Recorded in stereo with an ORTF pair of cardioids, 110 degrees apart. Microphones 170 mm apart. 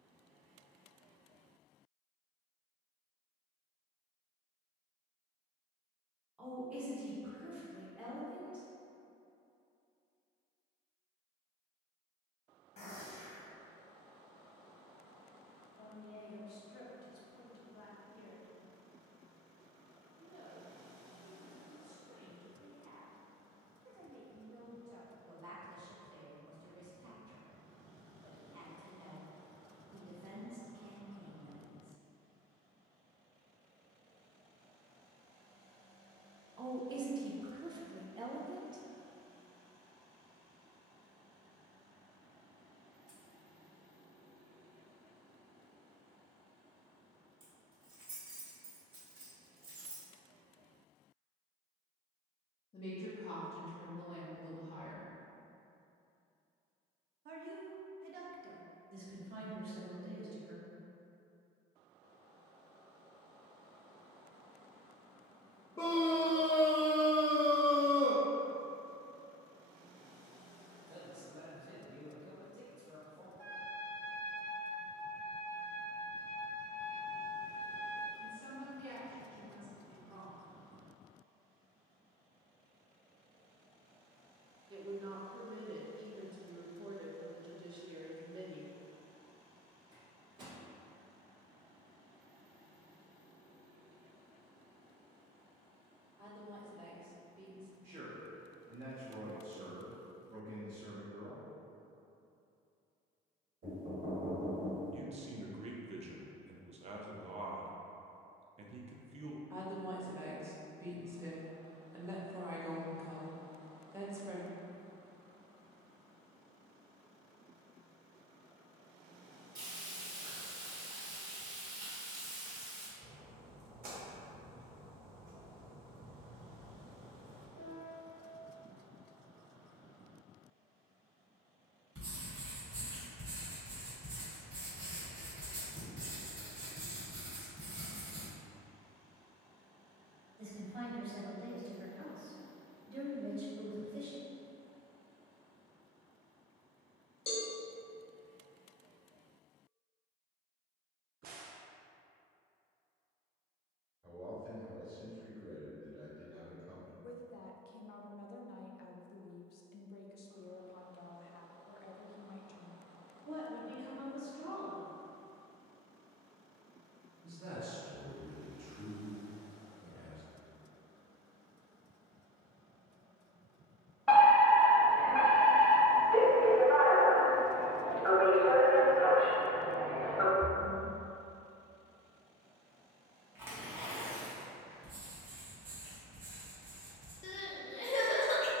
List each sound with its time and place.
6.4 s a woman speaking: 10° right, 1.3 m
12.8 s a gunshot: 40° left, 1.2 m
15.8 s a woman speaking: 65° left, 1.1 m
20.2 s a woman speaking: 45° right, 1.6 m
25.2 s a woman speaking: 25° right, 1.3 m
29.9 s a woman speaking: 50° right, 0.8 m
36.6 s a woman speaking: 25° right, 0.5 m
43.1 s scissors: 5° right, 1.5 m
47.4 s keys jangling: 30° right, 1.8 m
52.7 s a woman speaking: 35° left, 0.8 m
57.2 s a woman speaking: 65° right, 0.8 m
58.9 s a woman speaking: 65° right, 1.4 m
65.8 s a scream: 20° left, 0.6 m
70.9 s a man speaking: 25° right, 1.9 m
73.4 s a trumpet: 15° left, 0.9 m
78.2 s a woman speaking: 10° left, 1.0 m
84.7 s a woman speaking: 30° right, 0.8 m
89.9 s a microwave: 30° right, 1.7 m
96.2 s a woman speaking: 30° right, 1.8 m
97.8 s a man speaking: 45° right, 1.2 m
103.6 s knocking: 55° right, 1.8 m
104.9 s a man speaking: 40° right, 0.6 m
109.5 s a woman speaking: 15° right, 0.9 m
119.5 s frying: 20° right, 1.9 m
123.0 s a splash: 60° right, 1.0 m
127.6 s a piano: 40° right, 0.8 m
131.9 s writing: 20° right, 2.0 m
140.4 s a woman speaking: 30° right, 2.0 m
147.3 s a cowbell: 35° left, 0.9 m
151.2 s a crack: 60° right, 0.6 m
154.0 s a man speaking: 25° right, 1.9 m
157.0 s a woman speaking: 65° left, 0.6 m
163.2 s a woman speaking: 70° right, 1.2 m
167.2 s a man speaking: 65° right, 1.8 m
174.1 s a fire alarm: straight ahead, 1.5 m
180.4 s a splash: 50° right, 1.0 m
183.3 s tearing paper: 15° right, 1.1 m
184.8 s writing: 50° right, 1.4 m
187.2 s crying: 45° left, 0.9 m